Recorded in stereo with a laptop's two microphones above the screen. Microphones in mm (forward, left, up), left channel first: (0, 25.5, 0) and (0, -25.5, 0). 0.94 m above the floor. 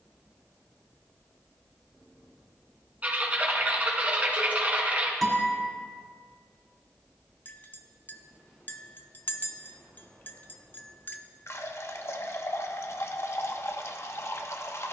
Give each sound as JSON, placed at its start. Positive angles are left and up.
{"t": 3.0, "sound": "typing on a keyboard", "side_deg": -30, "distance_m": 2.5}
{"t": 5.2, "sound": "a guitar", "side_deg": 0, "distance_m": 4.0}
{"t": 7.5, "sound": "a clink", "side_deg": 35, "distance_m": 0.6}
{"t": 11.5, "sound": "a running tap", "side_deg": 60, "distance_m": 0.7}